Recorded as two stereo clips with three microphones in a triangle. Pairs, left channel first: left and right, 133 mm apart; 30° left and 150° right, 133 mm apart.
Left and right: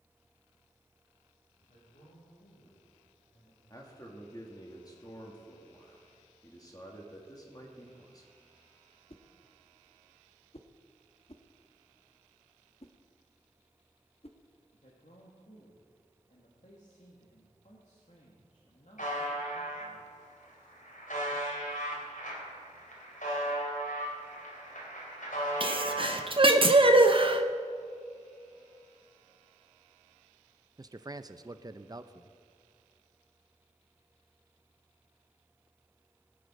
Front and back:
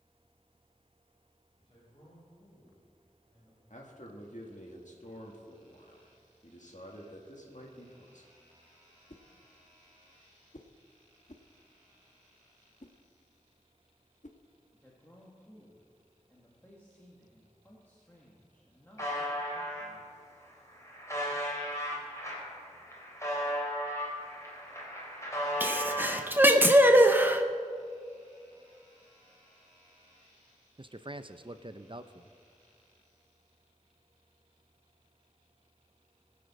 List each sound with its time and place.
1.6 s a man speaking: 80° left, 4.5 m; by 3.6 s 105° left, 4 m
3.7 s a man speaking: 30° left, 1.8 m
9.1 s a whoosh: 50° left, 0.8 m
14.7 s a man speaking: 100° left, 1.8 m
19.0 s a buzzer: 100° left, 3.5 m
25.6 s a sneeze: 80° right, 0.8 m
30.8 s a man speaking: 135° right, 0.5 m